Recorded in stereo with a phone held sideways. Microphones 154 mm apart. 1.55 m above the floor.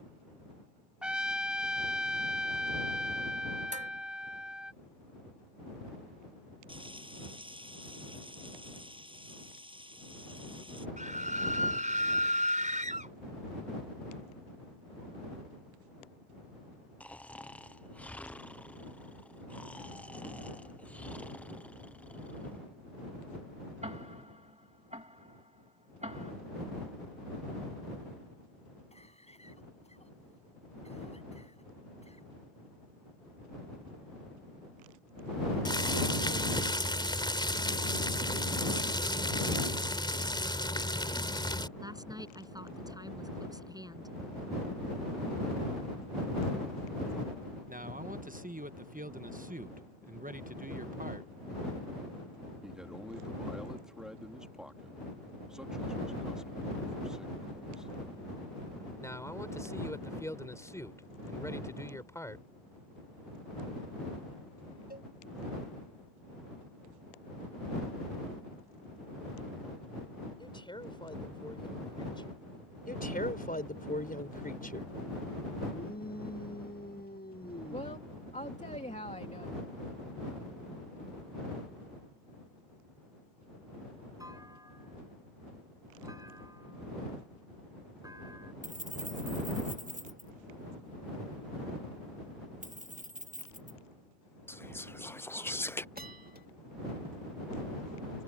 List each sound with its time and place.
1.0 s a trumpet: 5° right (ahead or behind)
3.7 s dishes clattering: 55° right (ahead or behind)
6.7 s frying: 35° right (ahead or behind)
11.0 s a scream: 55° right (ahead or behind)
17.0 s snoring: 10° left (ahead or behind)
23.8 s ticking: 50° right (ahead or behind)
28.9 s a cough: 45° left (ahead or behind)
35.6 s boiling: 30° left (ahead or behind)
41.8 s a woman speaking: 25° right (ahead or behind)
47.7 s a man speaking: 65° right (ahead or behind)
52.6 s a man speaking: 5° right (ahead or behind)
59.0 s a man speaking: 20° left (ahead or behind)
64.9 s a cowbell: 80° right
70.4 s a woman speaking: 30° left (ahead or behind)
72.9 s a woman speaking: 70° left (ahead or behind)
75.7 s a shout: 85° left
77.7 s a woman speaking: 50° left (ahead or behind)
84.2 s a clunk: 25° right (ahead or behind)
88.6 s keys jangling: 55° right (ahead or behind)
94.5 s whispering: 15° left (ahead or behind)
96.0 s a bell: 80° right